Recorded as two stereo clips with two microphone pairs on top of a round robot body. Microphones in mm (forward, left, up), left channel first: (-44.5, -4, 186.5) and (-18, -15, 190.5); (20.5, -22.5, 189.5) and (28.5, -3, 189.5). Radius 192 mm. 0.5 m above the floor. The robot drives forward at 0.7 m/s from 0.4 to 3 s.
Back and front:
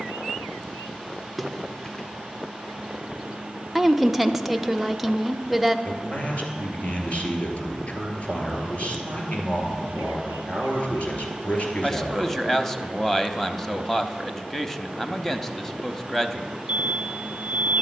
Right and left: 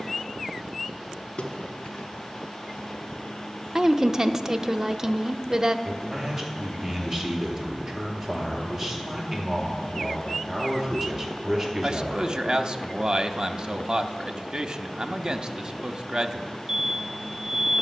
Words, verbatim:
I am content to take your liking me, with that. At last, he began to see that the return fire was slightly off, while the hours was as brisk I as ever. suppose you're asking why, if I'm so hot for education, I'm against this postgraduate course.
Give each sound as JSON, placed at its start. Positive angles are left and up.
{"t": 1.4, "sound": "a splash", "azimuth_deg": -115, "distance_m": 0.9}
{"t": 3.8, "sound": "a woman speaking", "azimuth_deg": 85, "distance_m": 0.7}
{"t": 5.8, "sound": "a man speaking", "azimuth_deg": 125, "distance_m": 2.0}
{"t": 11.8, "sound": "a man speaking", "azimuth_deg": 95, "distance_m": 0.8}
{"t": 16.7, "sound": "an explosion", "azimuth_deg": 20, "distance_m": 0.7}